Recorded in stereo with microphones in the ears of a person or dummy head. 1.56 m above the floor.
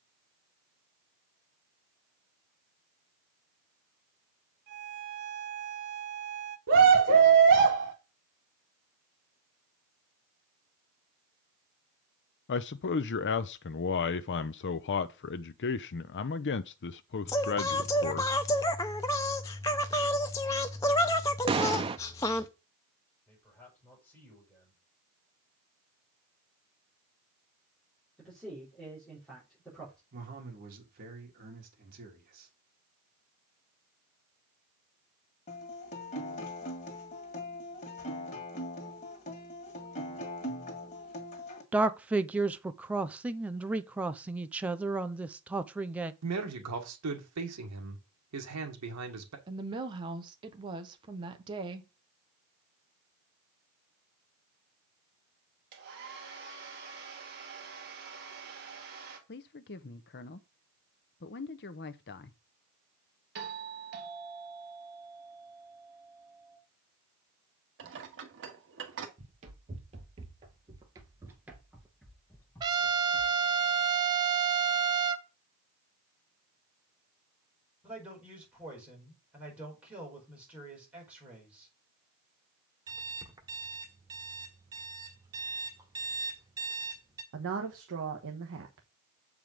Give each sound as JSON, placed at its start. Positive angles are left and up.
{"t": 4.7, "sound": "a violin", "side_deg": -55, "distance_m": 0.6}
{"t": 6.7, "sound": "a scream", "side_deg": -55, "distance_m": 1.6}
{"t": 12.5, "sound": "a man speaking", "side_deg": 55, "distance_m": 0.5}
{"t": 17.3, "sound": "singing", "side_deg": 20, "distance_m": 0.6}
{"t": 21.5, "sound": "a pop", "side_deg": -20, "distance_m": 0.6}
{"t": 23.3, "sound": "a man speaking", "side_deg": 10, "distance_m": 6.0}
{"t": 28.2, "sound": "a man speaking", "side_deg": 0, "distance_m": 4.0}
{"t": 30.1, "sound": "a man speaking", "side_deg": -45, "distance_m": 3.0}
{"t": 35.5, "sound": "a guitar", "side_deg": 35, "distance_m": 1.6}
{"t": 41.7, "sound": "a man speaking", "side_deg": -10, "distance_m": 0.7}
{"t": 46.2, "sound": "a man speaking", "side_deg": -85, "distance_m": 2.0}
{"t": 49.5, "sound": "a woman speaking", "side_deg": -25, "distance_m": 1.3}
{"t": 55.7, "sound": "a hair dryer", "side_deg": -55, "distance_m": 2.5}
{"t": 59.3, "sound": "a man speaking", "side_deg": 50, "distance_m": 0.8}
{"t": 63.4, "sound": "a doorbell", "side_deg": -55, "distance_m": 2.5}
{"t": 67.8, "sound": "dishes clattering", "side_deg": -60, "distance_m": 1.4}
{"t": 69.2, "sound": "running footsteps", "side_deg": -40, "distance_m": 2.5}
{"t": 72.6, "sound": "a trumpet", "side_deg": -25, "distance_m": 1.4}
{"t": 77.8, "sound": "a man speaking", "side_deg": -10, "distance_m": 5.0}
{"t": 82.9, "sound": "an alarm clock", "side_deg": -20, "distance_m": 1.3}
{"t": 87.3, "sound": "a woman speaking", "side_deg": -65, "distance_m": 1.2}